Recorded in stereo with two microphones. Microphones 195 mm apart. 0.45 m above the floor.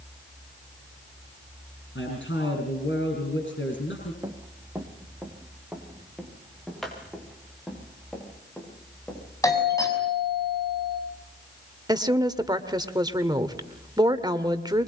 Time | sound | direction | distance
1.9 | a man speaking | 85° left | 6.5 m
4.2 | running footsteps | 20° right (ahead or behind) | 3.5 m
9.4 | a doorbell | 20° left (ahead or behind) | 5.5 m
11.9 | a woman speaking | 20° right (ahead or behind) | 1.7 m